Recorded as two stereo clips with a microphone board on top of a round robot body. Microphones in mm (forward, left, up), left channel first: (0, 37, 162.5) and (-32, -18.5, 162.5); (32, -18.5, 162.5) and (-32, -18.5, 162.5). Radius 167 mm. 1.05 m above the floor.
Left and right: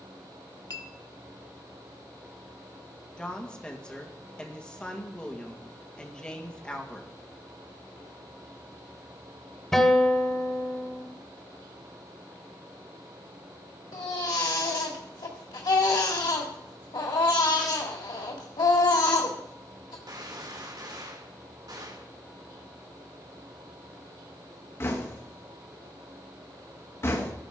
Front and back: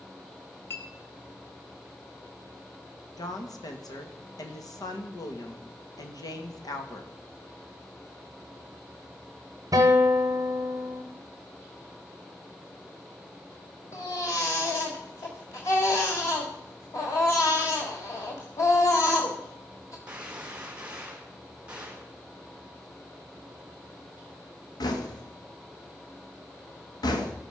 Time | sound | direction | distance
0.7 | a clink | 55° left | 1.2 m
3.2 | a woman speaking | 15° right | 2 m
9.7 | a guitar | 140° left | 0.8 m
13.9 | a baby crying | 45° left | 1.6 m
20.1 | a gunshot | 105° right | 3 m
24.8 | knocking | 10° left | 1.5 m